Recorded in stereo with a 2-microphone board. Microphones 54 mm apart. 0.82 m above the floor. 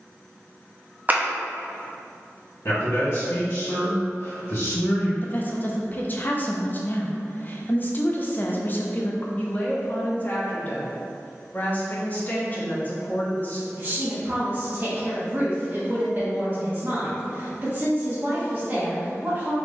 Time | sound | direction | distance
1.1 | a clap | 30° right (ahead or behind) | 0.6 m
2.6 | a man speaking | 50° left (ahead or behind) | 1.6 m
5.2 | a woman speaking | 35° left (ahead or behind) | 0.6 m
9.4 | a woman speaking | 35° left (ahead or behind) | 1.1 m
13.8 | a woman speaking | 40° right (ahead or behind) | 1.1 m